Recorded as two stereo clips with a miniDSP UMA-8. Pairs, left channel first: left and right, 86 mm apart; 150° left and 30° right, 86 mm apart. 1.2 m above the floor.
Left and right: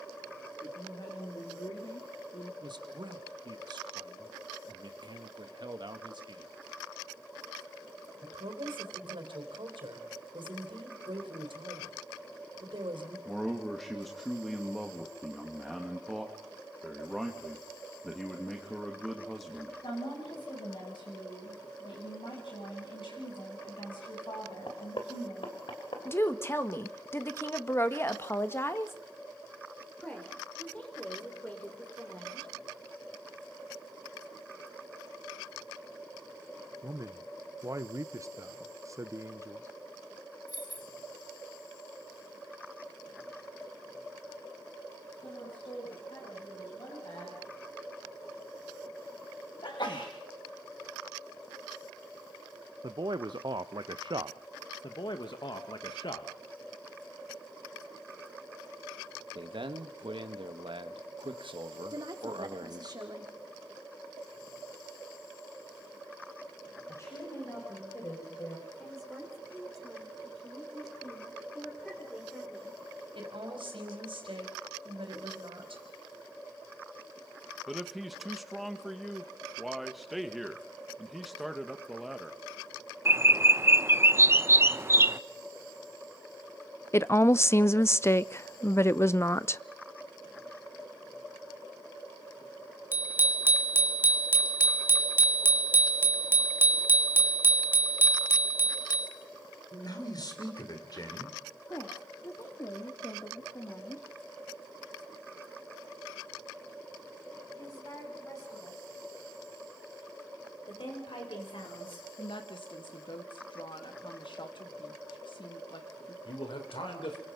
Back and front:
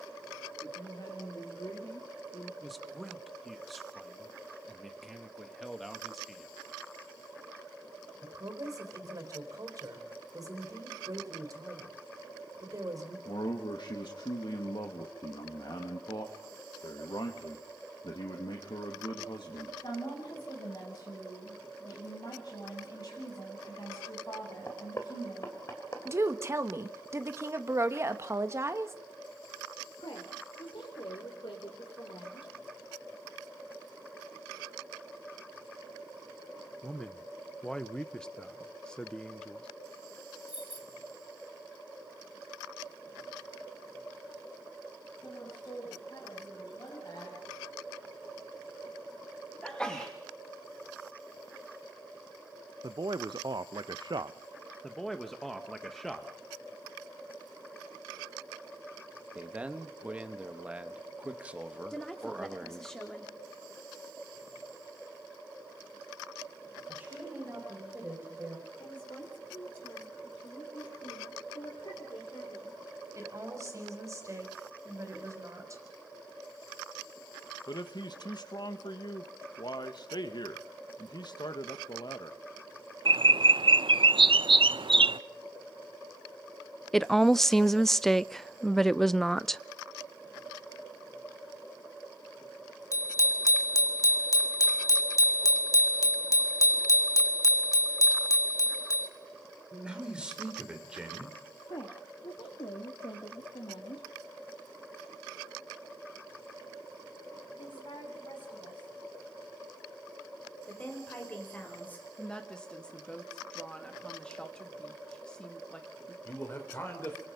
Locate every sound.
0.6 s a woman speaking: 125° left, 3 m; by 2.5 s 100° left, 3 m
2.6 s a man speaking: 120° right, 1.8 m
8.2 s a woman speaking: 75° right, 4 m
13.2 s a man speaking: 175° left, 2 m
19.8 s a woman speaking: 110° left, 9 m
24.7 s knocking: 95° left, 3 m
26.1 s a woman speaking: 30° left, 1.5 m
30.0 s a woman speaking: 160° left, 5.5 m
36.8 s a man speaking: 130° right, 0.8 m
40.5 s keys jangling: 45° left, 1.6 m
45.2 s a woman speaking: 110° left, 7 m
49.6 s a sneeze: 70° left, 2 m
52.8 s a man speaking: 60° right, 0.6 m
54.8 s a man speaking: 65° left, 1.3 m
59.4 s a man speaking: 105° right, 1.4 m
61.9 s a woman speaking: 125° right, 3.5 m
66.9 s a woman speaking: 35° left, 6.5 m
68.8 s a woman speaking: 175° left, 4.5 m
73.2 s a woman speaking: 80° right, 4.5 m
77.7 s a man speaking: straight behind, 1.6 m
83.0 s a bird: 30° right, 0.5 m
86.9 s a woman speaking: 70° left, 0.5 m
92.9 s a bicycle bell: 160° right, 2.5 m
99.7 s a man speaking: 50° left, 4 m
101.7 s a woman speaking: 140° left, 2.0 m
107.6 s a woman speaking: 130° left, 9 m
110.7 s a woman speaking: 80° left, 6 m
112.2 s a woman speaking: 70° left, 2 m
116.2 s a man speaking: 85° left, 4 m